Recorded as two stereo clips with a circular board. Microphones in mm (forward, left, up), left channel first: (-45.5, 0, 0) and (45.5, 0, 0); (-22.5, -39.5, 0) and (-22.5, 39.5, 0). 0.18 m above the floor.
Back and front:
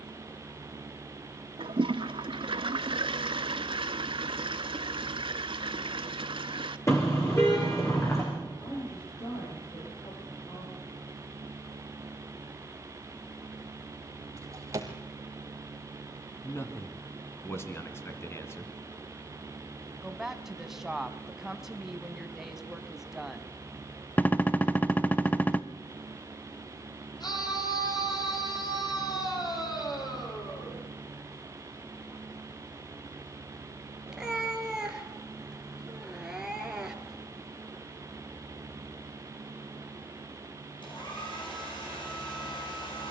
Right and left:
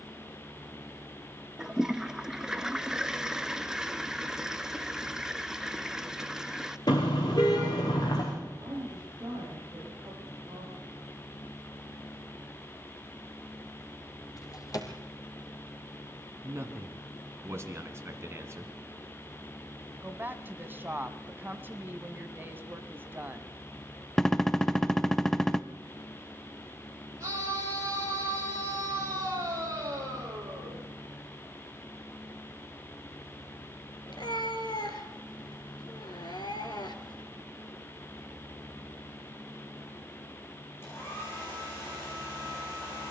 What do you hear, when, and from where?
1.6 s a toilet flushing: 10° left, 0.6 m
6.9 s a car horn: 120° right, 7 m
8.6 s a woman speaking: 140° left, 7.5 m
14.4 s a drawer: 55° right, 3 m
16.4 s a man speaking: 130° left, 1.7 m
20.0 s a woman speaking: 80° left, 1.2 m
24.2 s a gunshot: 160° right, 0.5 m
27.2 s a scream: 140° left, 8 m
34.1 s a cat meowing: 85° right, 1.9 m
40.8 s a hair dryer: 150° right, 9 m